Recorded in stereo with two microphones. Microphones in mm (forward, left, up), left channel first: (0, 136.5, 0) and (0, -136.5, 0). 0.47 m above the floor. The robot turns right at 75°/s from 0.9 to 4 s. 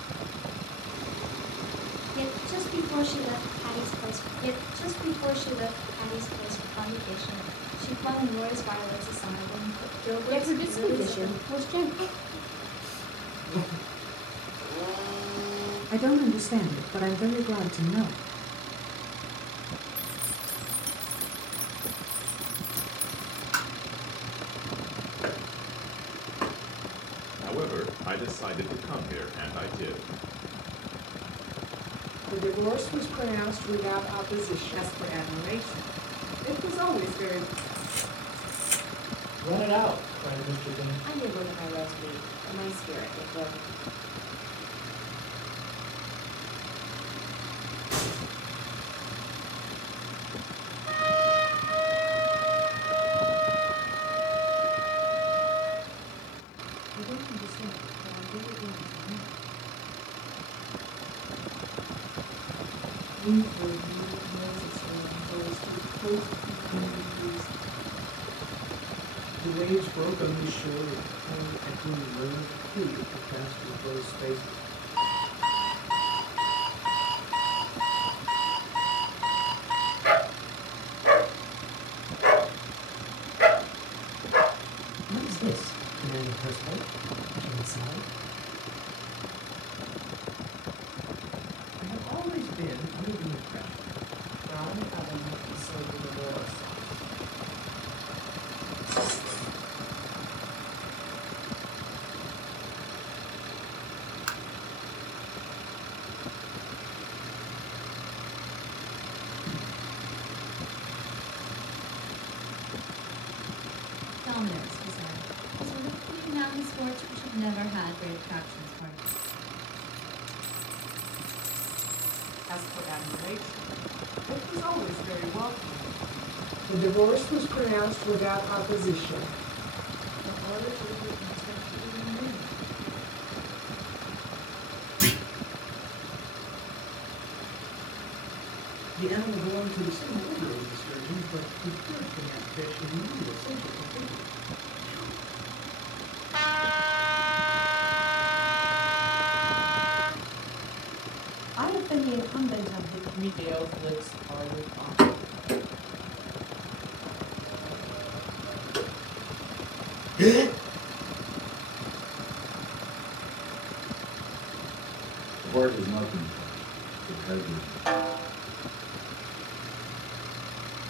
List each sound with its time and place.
2.1 s a woman speaking: 120° right, 1.0 m; by 4.3 s 20° left, 1.0 m
4.4 s a woman speaking: 40° left (ahead or behind), 1.5 m
10.3 s a woman speaking: 15° right (ahead or behind), 0.7 m
12.0 s crying: 70° left (ahead or behind), 1.3 m
14.6 s a blender: 15° right (ahead or behind), 0.8 m
15.9 s a woman speaking: 10° right (ahead or behind), 0.7 m
20.0 s keys jangling: 45° left (ahead or behind), 0.6 m
23.5 s tapping: 15° right (ahead or behind), 2.5 m
25.2 s chopping: 5° left (ahead or behind), 1.8 m
27.4 s a man speaking: 10° right (ahead or behind), 0.9 m
32.3 s a woman speaking: 20° left (ahead or behind), 1.4 m
34.8 s a woman speaking: 40° right (ahead or behind), 0.8 m
37.6 s a camera shutter: 25° right (ahead or behind), 1.3 m
39.4 s a man speaking: 25° right (ahead or behind), 1.5 m
41.0 s a woman speaking: 20° left (ahead or behind), 1.1 m
47.9 s a gunshot: 40° right (ahead or behind), 2.5 m
50.9 s a trumpet: 25° right (ahead or behind), 1.0 m
56.9 s a woman speaking: 35° right (ahead or behind), 2 m
63.2 s a woman speaking: 5° right (ahead or behind), 2.5 m
66.7 s a snare drum: 40° left (ahead or behind), 1.4 m
69.4 s a man speaking: 45° right (ahead or behind), 2.0 m
75.0 s an alarm clock: 5° left (ahead or behind), 2.5 m
80.0 s a dog barking: 40° left (ahead or behind), 1.7 m
85.1 s a man speaking: 10° right (ahead or behind), 1.5 m
91.8 s a man speaking: 35° left (ahead or behind), 1.2 m
94.5 s a woman speaking: 10° left (ahead or behind), 2.0 m
98.9 s a drawer: 55° right (ahead or behind), 1.0 m
104.3 s tapping: 60° right (ahead or behind), 0.6 m
109.5 s an explosion: 55° left (ahead or behind), 2 m
114.2 s a woman speaking: 35° right (ahead or behind), 1.0 m
119.1 s a dropped coin: 80° left, 0.8 m
122.5 s a woman speaking: 10° right (ahead or behind), 3 m
126.7 s a woman speaking: 50° left (ahead or behind), 1.3 m
130.2 s a woman speaking: 30° right (ahead or behind), 1.4 m
135.0 s a clunk: 45° right (ahead or behind), 2 m
139.0 s a man speaking: 45° left (ahead or behind), 2 m
144.8 s whispering: 5° right (ahead or behind), 2.5 m
146.3 s a trumpet: 15° right (ahead or behind), 0.9 m
151.6 s a woman speaking: 20° right (ahead or behind), 2.5 m
153.1 s a woman speaking: 30° right (ahead or behind), 2 m
155.0 s a pop: centre (ahead or behind), 1.8 m
160.2 s a gasp: 55° left (ahead or behind), 1.7 m
165.4 s a man speaking: 35° right (ahead or behind), 1.1 m
167.9 s a snare drum: centre (ahead or behind), 0.9 m